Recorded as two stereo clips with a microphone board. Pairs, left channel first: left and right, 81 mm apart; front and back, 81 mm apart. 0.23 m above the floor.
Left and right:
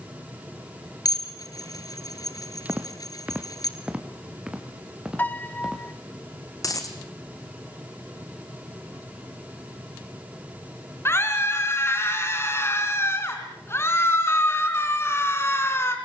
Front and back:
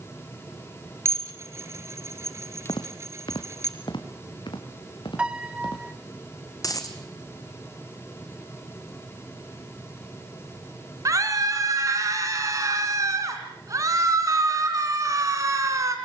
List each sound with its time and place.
1.1 s dishes clattering: 125° left, 2.5 m
2.7 s footsteps: 20° right, 2.5 m; by 5.8 s 10° right, 4.5 m
5.2 s a piano: 125° left, 1.0 m
6.6 s a dropped coin: 45° left, 2.5 m
11.1 s a scream: 145° left, 2.5 m